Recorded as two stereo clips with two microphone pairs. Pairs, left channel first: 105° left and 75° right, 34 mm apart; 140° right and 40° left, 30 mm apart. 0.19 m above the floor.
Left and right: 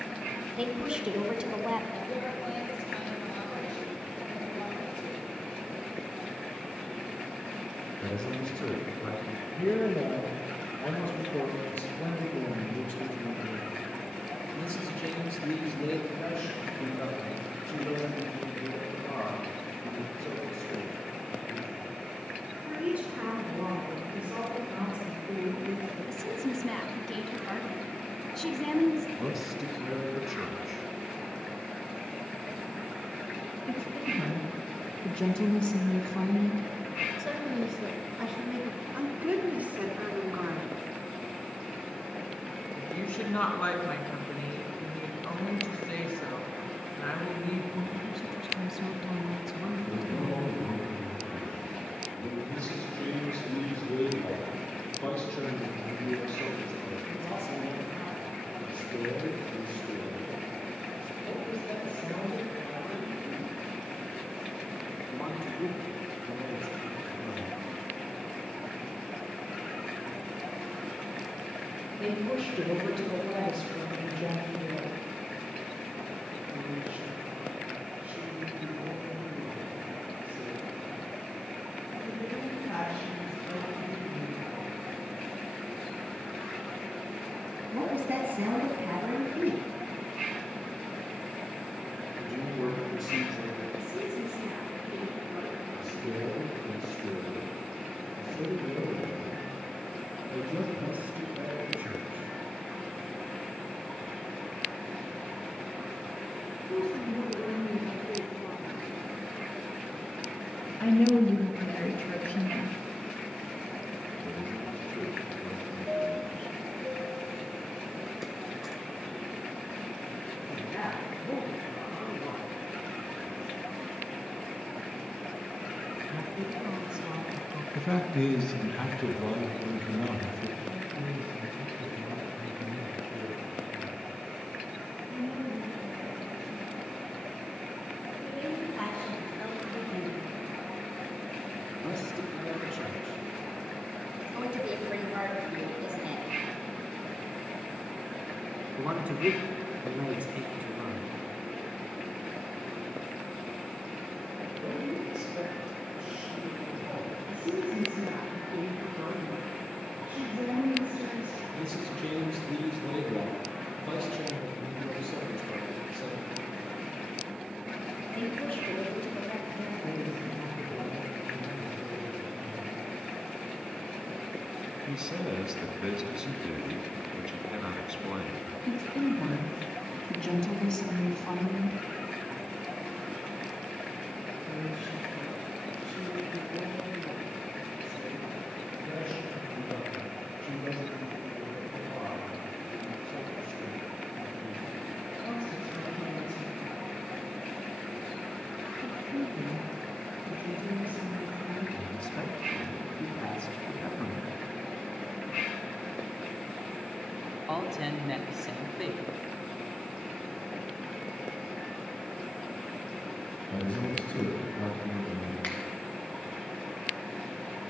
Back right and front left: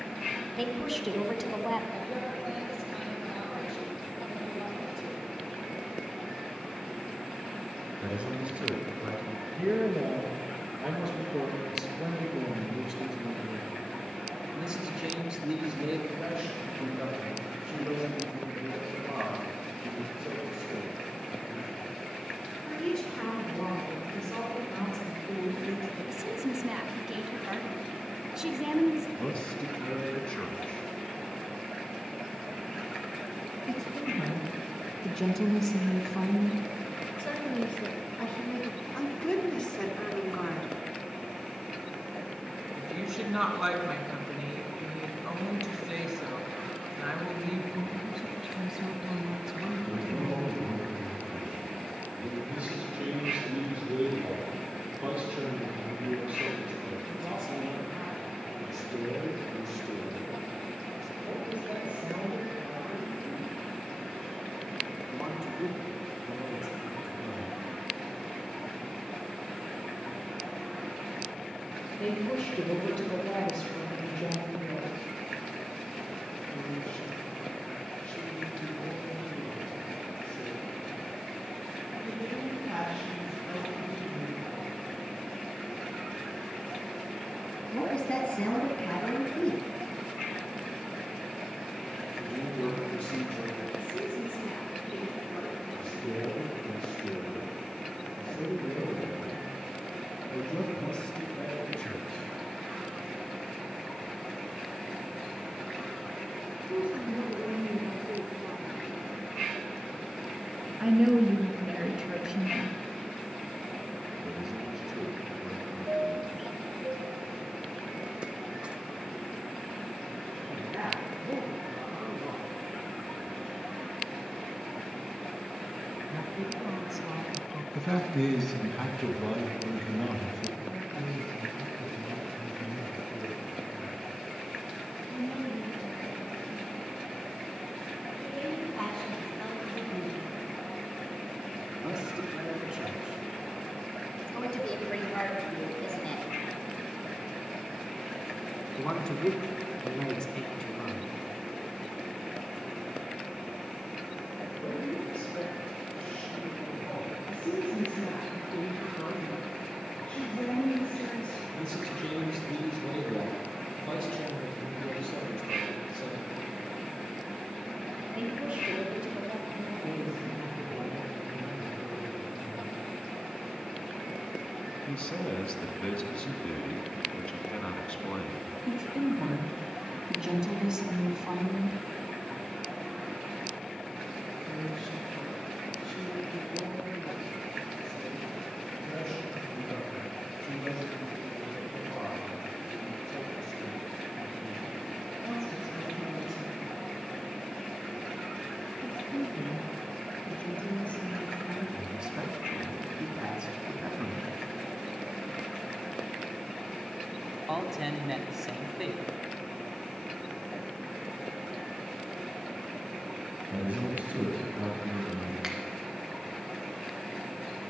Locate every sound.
0.6 s a woman speaking: 50° right, 1.1 m
1.9 s a woman speaking: 150° left, 5.5 m
8.0 s a man speaking: 75° left, 2.5 m
9.5 s a man speaking: 120° left, 3 m
14.6 s a man speaking: 105° left, 2 m
16.1 s a man speaking: 120° left, 7 m
22.6 s a woman speaking: 110° right, 2 m
26.1 s a woman speaking: 85° left, 1.0 m
29.2 s a man speaking: 165° right, 1.6 m
33.7 s a woman speaking: 150° left, 1.8 m
37.2 s a woman speaking: 165° right, 3 m
38.9 s a woman speaking: 105° right, 1.6 m
42.8 s a woman speaking: 120° left, 1.9 m
47.7 s a woman speaking: 10° right, 1.4 m
49.9 s a man speaking: 105° left, 4.5 m
52.5 s a man speaking: 95° left, 5 m
57.1 s a man speaking: 125° left, 4.5 m
58.6 s a man speaking: 145° left, 4 m
61.2 s a woman speaking: 85° left, 5.5 m
65.1 s a man speaking: 90° left, 1.7 m
72.0 s a woman speaking: 175° right, 5 m
76.5 s a woman speaking: 125° right, 4.5 m
81.9 s a woman speaking: 125° left, 6.5 m
87.7 s a woman speaking: 95° right, 3 m
92.2 s a man speaking: 170° right, 4 m
93.8 s a woman speaking: 150° right, 6 m
95.7 s a man speaking: 170° right, 6.5 m
100.8 s a man speaking: 95° right, 2.5 m
106.7 s a woman speaking: 80° left, 2.5 m
110.8 s a woman speaking: 110° left, 1.7 m
114.2 s a man speaking: 130° left, 2 m
115.9 s a chime: 20° left, 0.6 m
120.5 s a man speaking: 60° left, 3 m
126.1 s a woman speaking: 40° right, 1.1 m
127.8 s a man speaking: 155° left, 1.6 m
130.6 s a man speaking: 100° right, 3.5 m
135.1 s a woman speaking: 165° right, 3.5 m
138.1 s a woman speaking: 155° left, 7.5 m
141.8 s a man speaking: 95° left, 1.7 m
144.2 s a woman speaking: 120° right, 2 m
148.8 s a man speaking: 95° right, 1.4 m
154.5 s a man speaking: 145° right, 7.5 m
157.3 s a woman speaking: 100° right, 6 m
161.5 s a man speaking: 165° left, 4 m
168.1 s a woman speaking: 95° left, 3.5 m
169.5 s a man speaking: 115° left, 5.5 m
174.9 s a man speaking: 145° right, 1.3 m
178.7 s a woman speaking: 90° left, 1.5 m
184.4 s a woman speaking: 170° left, 6.5 m
188.8 s a man speaking: 155° left, 5.5 m
195.2 s a woman speaking: 135° left, 6.5 m
198.8 s a woman speaking: 100° right, 5 m
201.7 s a man speaking: 90° left, 1.7 m
207.5 s a man speaking: 10° right, 1.0 m
213.5 s a man speaking: 70° left, 4 m
215.4 s a finger snap: 115° left, 2 m